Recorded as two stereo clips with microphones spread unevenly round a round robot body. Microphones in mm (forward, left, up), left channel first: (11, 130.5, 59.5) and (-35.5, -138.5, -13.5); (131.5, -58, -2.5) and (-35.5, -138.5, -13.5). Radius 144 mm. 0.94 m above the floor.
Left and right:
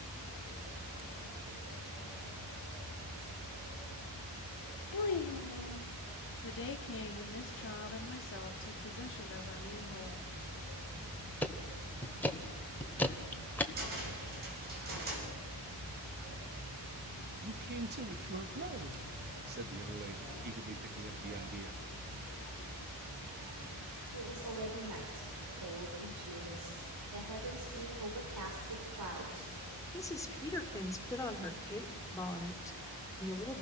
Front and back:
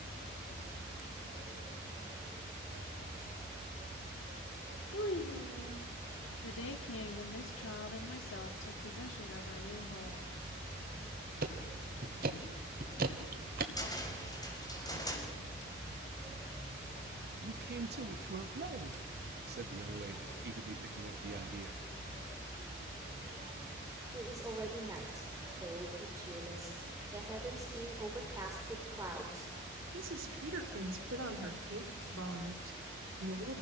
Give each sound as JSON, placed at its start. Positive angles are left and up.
{"t": 4.9, "sound": "a child speaking", "azimuth_deg": 75, "distance_m": 1.6}
{"t": 6.4, "sound": "a woman speaking", "azimuth_deg": 30, "distance_m": 1.9}
{"t": 11.4, "sound": "ticking", "azimuth_deg": 155, "distance_m": 1.1}
{"t": 13.8, "sound": "a cupboard door", "azimuth_deg": -45, "distance_m": 6.5}
{"t": 17.4, "sound": "a man speaking", "azimuth_deg": -140, "distance_m": 1.7}
{"t": 24.1, "sound": "a woman speaking", "azimuth_deg": -80, "distance_m": 4.0}
{"t": 29.9, "sound": "a woman speaking", "azimuth_deg": 160, "distance_m": 2.5}